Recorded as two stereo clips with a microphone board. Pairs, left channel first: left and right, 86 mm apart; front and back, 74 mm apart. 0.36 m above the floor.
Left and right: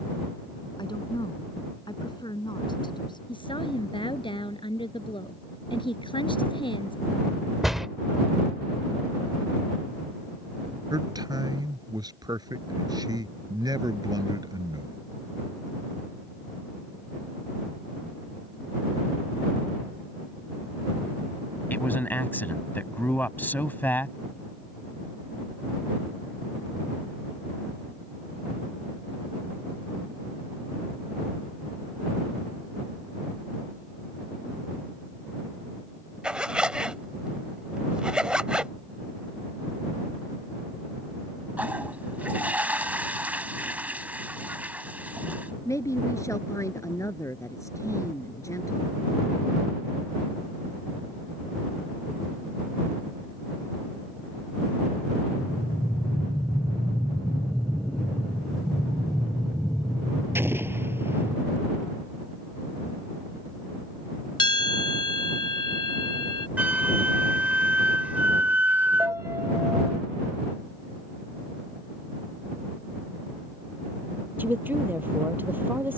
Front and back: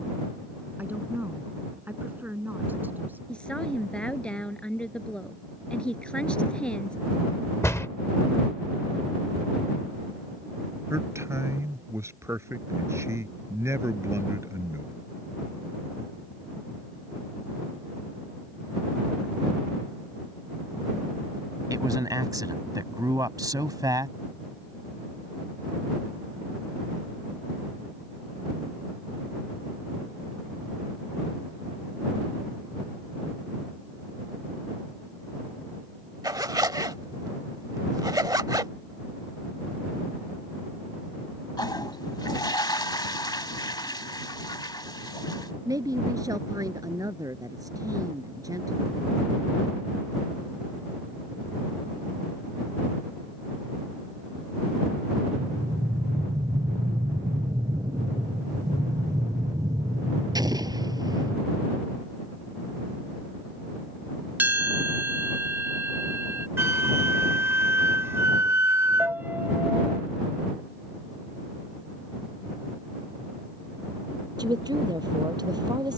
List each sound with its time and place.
0.8 s a woman speaking: 115° left
3.3 s a woman speaking: 75° left
7.6 s a door slam: 5° right
10.9 s a man speaking: 130° right
21.7 s a man speaking: 155° left
36.2 s a zipper: 165° right
41.6 s a toilet flushing: 20° right
45.6 s a woman speaking: 145° left
55.2 s breathing: 170° left
60.4 s an explosion: 150° right
64.4 s a bell: 115° left
66.6 s a flute: 150° right
69.0 s a piano: 130° right
74.4 s a woman speaking: 160° right